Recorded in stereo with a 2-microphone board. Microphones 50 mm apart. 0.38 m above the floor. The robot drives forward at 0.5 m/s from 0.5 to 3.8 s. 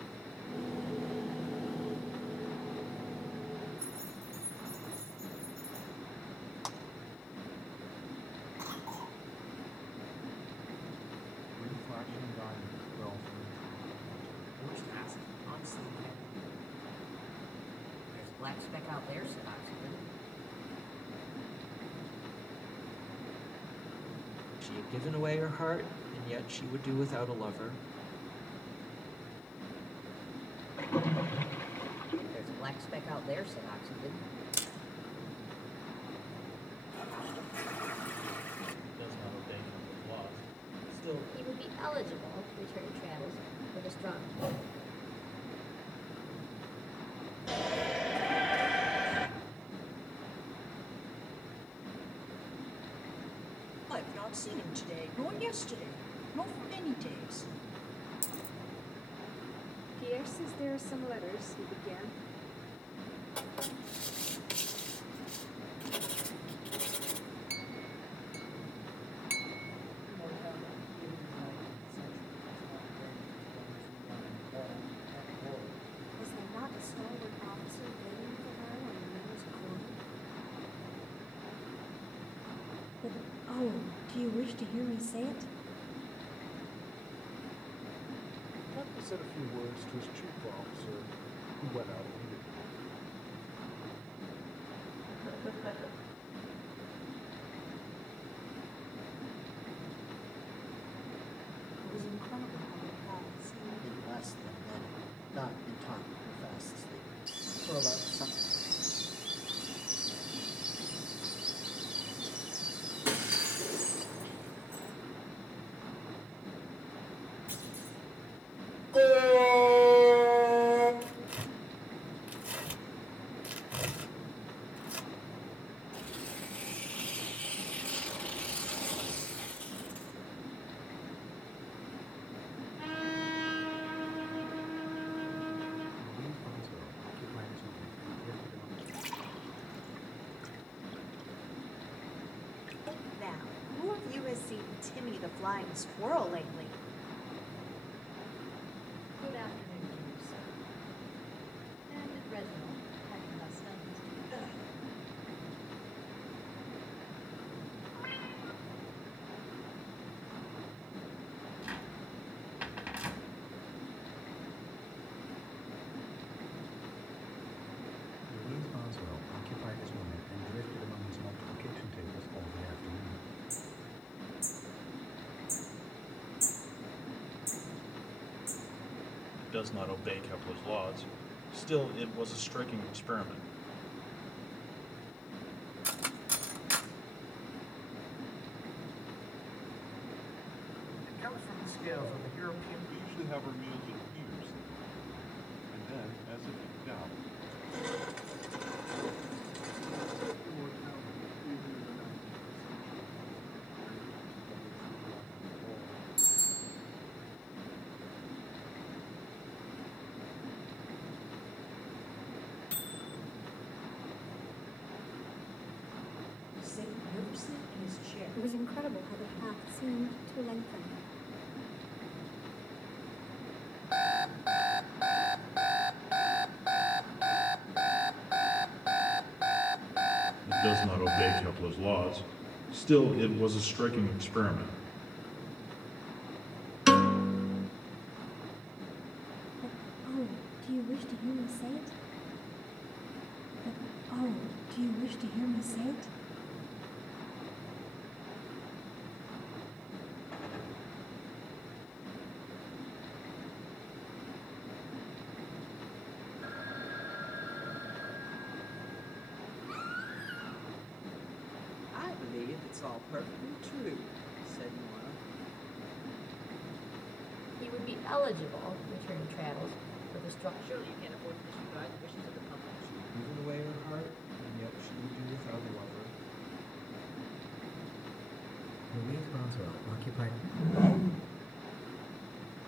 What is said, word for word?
Black speck out there, said Oxygen. She had given away her heart, and yet she would do without a lover. There's a black speck out there, said Oxygen. Does not obey the laws. Still, he would be eligible to return to travels with a strong key. Seen him today, nor yesterday, nor for many days. Pierre says there are some letters, he began. Was there not a stalwart officer waiting for her when the man was called? Oh. Do you wish to hear me say it? Captain said a few words to his chief officer, who went out immediately. It was incredible how the path seemed to be less than then, not in time or fast sleep, for about something. Timmy the Flying Squirrel lately. Good afternoon to you, sir. And Reginald, having thus done his duty. Louise Boswell occupied his room and drifted among his multiplication tables all the afternoon. Does not obey Kepler's laws. Still, it was a striking experiment. It comes from the scales of the European. We usually have our meals in heaters, and then, as if in doubt, in his chair. It was incredible how the path seemed to lengthen. It does not obey Kepler's laws. Still, it was a striking experiment. But, oh, do you wish to hear me say it? But, oh, do you wish to hear me say it? It's all perfectly true, said Nora. He would be eligible to return travels with a strong. Surely you can't afford to disregard the wishes of the public. She had given away her heart, and yet she would do without a lover. Louise Boswell occupied.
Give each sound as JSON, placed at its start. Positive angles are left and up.
{"t": 3.8, "sound": "keys jangling", "side_deg": -85, "distance_m": 9.0}
{"t": 6.7, "sound": "a clap", "side_deg": -5, "distance_m": 2.0}
{"t": 8.6, "sound": "a cough", "side_deg": -70, "distance_m": 2.5}
{"t": 11.6, "sound": "a man speaking", "side_deg": -5, "distance_m": 1.6}
{"t": 14.6, "sound": "a man speaking", "side_deg": -65, "distance_m": 6.0}
{"t": 18.1, "sound": "a man speaking", "side_deg": -50, "distance_m": 4.5}
{"t": 24.6, "sound": "a man speaking", "side_deg": 10, "distance_m": 1.0}
{"t": 30.8, "sound": "a splash", "side_deg": 70, "distance_m": 2.5}
{"t": 32.3, "sound": "a man speaking", "side_deg": -10, "distance_m": 1.2}
{"t": 34.5, "sound": "a camera shutter", "side_deg": -60, "distance_m": 0.9}
{"t": 36.9, "sound": "a toilet flushing", "side_deg": 45, "distance_m": 1.8}
{"t": 38.8, "sound": "a man speaking", "side_deg": -70, "distance_m": 9.0}
{"t": 41.3, "sound": "a woman speaking", "side_deg": -15, "distance_m": 1.3}
{"t": 44.3, "sound": "a whoosh", "side_deg": -35, "distance_m": 3.5}
{"t": 47.5, "sound": "a shout", "side_deg": -15, "distance_m": 4.0}
{"t": 53.9, "sound": "a woman speaking", "side_deg": 20, "distance_m": 1.8}
{"t": 58.2, "sound": "a dropped coin", "side_deg": -70, "distance_m": 1.4}
{"t": 60.0, "sound": "a woman speaking", "side_deg": 20, "distance_m": 0.9}
{"t": 63.4, "sound": "writing", "side_deg": 25, "distance_m": 1.4}
{"t": 67.5, "sound": "a clink", "side_deg": -45, "distance_m": 0.8}
{"t": 70.1, "sound": "a man speaking", "side_deg": -75, "distance_m": 4.5}
{"t": 76.2, "sound": "a woman speaking", "side_deg": -55, "distance_m": 2.0}
{"t": 83.0, "sound": "a woman speaking", "side_deg": 20, "distance_m": 2.0}
{"t": 88.7, "sound": "a man speaking", "side_deg": -20, "distance_m": 1.0}
{"t": 95.0, "sound": "laughter", "side_deg": -25, "distance_m": 3.0}
{"t": 101.8, "sound": "a woman speaking", "side_deg": 30, "distance_m": 1.5}
{"t": 103.8, "sound": "a man speaking", "side_deg": 15, "distance_m": 1.4}
{"t": 107.3, "sound": "a bird", "side_deg": -25, "distance_m": 1.4}
{"t": 113.0, "sound": "breaking glass", "side_deg": -60, "distance_m": 2.5}
{"t": 117.5, "sound": "a clunk", "side_deg": -50, "distance_m": 6.0}
{"t": 118.9, "sound": "a shout", "side_deg": -45, "distance_m": 1.8}
{"t": 121.0, "sound": "tearing paper", "side_deg": -35, "distance_m": 1.0}
{"t": 125.9, "sound": "tearing paper", "side_deg": 30, "distance_m": 4.0}
{"t": 132.8, "sound": "a trumpet", "side_deg": -20, "distance_m": 6.0}
{"t": 136.0, "sound": "a man speaking", "side_deg": -40, "distance_m": 1.3}
{"t": 138.8, "sound": "a splash", "side_deg": -15, "distance_m": 0.7}
{"t": 143.2, "sound": "a woman speaking", "side_deg": 15, "distance_m": 1.2}
{"t": 149.1, "sound": "a woman speaking", "side_deg": -20, "distance_m": 6.5}
{"t": 154.3, "sound": "a gasp", "side_deg": -20, "distance_m": 7.5}
{"t": 157.9, "sound": "a cat meowing", "side_deg": 75, "distance_m": 1.5}
{"t": 161.6, "sound": "a cupboard door", "side_deg": -40, "distance_m": 1.2}
{"t": 168.3, "sound": "a man speaking", "side_deg": -20, "distance_m": 1.8}
{"t": 173.5, "sound": "hammering", "side_deg": -70, "distance_m": 9.0}
{"t": 179.4, "sound": "a man speaking", "side_deg": 10, "distance_m": 1.4}
{"t": 185.8, "sound": "cutlery clinking", "side_deg": -45, "distance_m": 0.7}
{"t": 191.0, "sound": "a man speaking", "side_deg": 60, "distance_m": 3.0}
{"t": 192.9, "sound": "a man speaking", "side_deg": -35, "distance_m": 2.0}
{"t": 197.4, "sound": "crushing", "side_deg": -25, "distance_m": 1.2}
{"t": 200.4, "sound": "a man speaking", "side_deg": 30, "distance_m": 3.5}
{"t": 206.2, "sound": "a bicycle bell", "side_deg": -10, "distance_m": 2.5}
{"t": 212.7, "sound": "a microwave", "side_deg": 45, "distance_m": 0.8}
{"t": 216.6, "sound": "a woman speaking", "side_deg": -15, "distance_m": 7.0}
{"t": 218.3, "sound": "a woman speaking", "side_deg": 50, "distance_m": 1.3}
{"t": 223.9, "sound": "an alarm clock", "side_deg": -35, "distance_m": 0.6}
{"t": 230.5, "sound": "a man speaking", "side_deg": -10, "distance_m": 3.5}
{"t": 236.9, "sound": "a piano", "side_deg": -10, "distance_m": 1.2}
{"t": 239.6, "sound": "a woman speaking", "side_deg": 10, "distance_m": 3.5}
{"t": 243.7, "sound": "a woman speaking", "side_deg": -10, "distance_m": 3.0}
{"t": 250.3, "sound": "a gunshot", "side_deg": 25, "distance_m": 3.0}
{"t": 256.4, "sound": "a phone ringing", "side_deg": -70, "distance_m": 4.0}
{"t": 259.7, "sound": "a baby crying", "side_deg": -10, "distance_m": 8.0}
{"t": 261.9, "sound": "a woman speaking", "side_deg": -20, "distance_m": 3.0}
{"t": 267.6, "sound": "a woman speaking", "side_deg": 40, "distance_m": 1.2}
{"t": 270.6, "sound": "a man speaking", "side_deg": -30, "distance_m": 1.6}
{"t": 272.8, "sound": "a man speaking", "side_deg": -70, "distance_m": 3.5}
{"t": 278.9, "sound": "a man speaking", "side_deg": 45, "distance_m": 1.9}
{"t": 280.4, "sound": "a whoosh", "side_deg": 65, "distance_m": 0.8}